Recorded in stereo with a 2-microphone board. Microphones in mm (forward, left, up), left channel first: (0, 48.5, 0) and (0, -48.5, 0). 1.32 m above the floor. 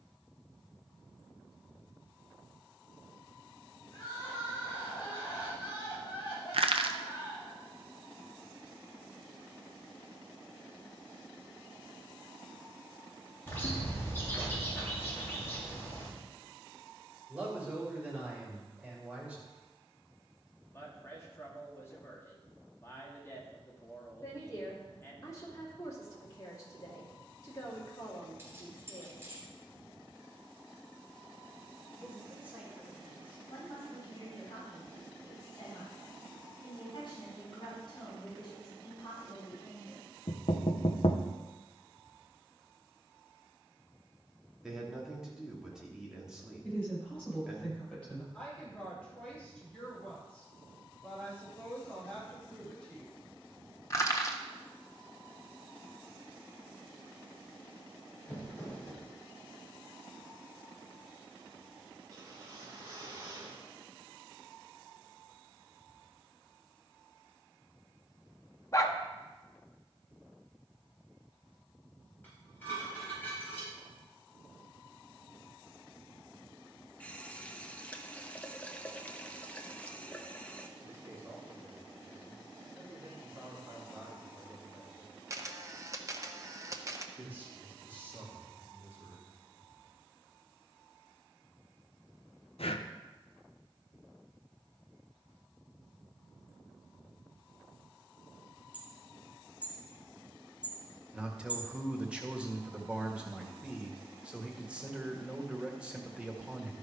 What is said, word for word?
Love is older than I am, and wiser. But fresh trouble was averted by the death of the poor old Lady king. dear, And I shall have horses to the carriage today, to go and call on the Duke's stables. It is a good sight for the ladies. One must need to drink your coffee, if you please, said Marcel, in the affectionate yet gruff tone with which it was impossible to answer. They had nothing to do but to eat and sleep. It is impossible to think of it tonight. I can draw twice to your once, but I suppose I'll have to prove it to you. This case also bears repeating, and every link in Flower Child's body targeted by the victim. This is the son of misery. Not tell who the chosen for the barbs might be, so he considered no direct sympathy upon him.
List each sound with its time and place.
3.9 s crying: 45° left (ahead or behind), 5.5 m
6.5 s crushing: 70° right (ahead or behind), 0.7 m
13.5 s a bird: 25° left (ahead or behind), 2.5 m
17.3 s a man speaking: 10° right (ahead or behind), 4.5 m
20.7 s a man speaking: 25° left (ahead or behind), 2 m
24.2 s a woman speaking: 35° left (ahead or behind), 2 m
28.4 s keys jangling: 25° right (ahead or behind), 3 m
32.0 s a man speaking: 15° right (ahead or behind), 4 m
33.5 s a woman speaking: 50° left (ahead or behind), 4.5 m
40.3 s knocking: 85° left, 0.7 m
44.6 s a man speaking: 5° right (ahead or behind), 2.5 m
46.6 s a woman speaking: 15° left (ahead or behind), 6 m
48.3 s a woman speaking: 10° left (ahead or behind), 5 m
53.9 s crushing: 30° left (ahead or behind), 1.3 m
58.3 s crumpling: 25° left (ahead or behind), 4.5 m
62.0 s a whoosh: 35° right (ahead or behind), 2 m
68.7 s a dog barking: 35° left (ahead or behind), 0.8 m
72.2 s dishes clattering: 20° left (ahead or behind), 4.5 m
77.0 s a running tap: 15° left (ahead or behind), 0.8 m
80.8 s a man speaking: 30° right (ahead or behind), 3.5 m
85.3 s a camera shutter: 35° right (ahead or behind), 0.8 m
87.2 s a man speaking: 20° right (ahead or behind), 3.5 m
92.6 s breathing: 75° left (ahead or behind), 0.6 m
98.7 s hammering: 10° right (ahead or behind), 2 m
101.1 s a man speaking: 10° right (ahead or behind), 1.6 m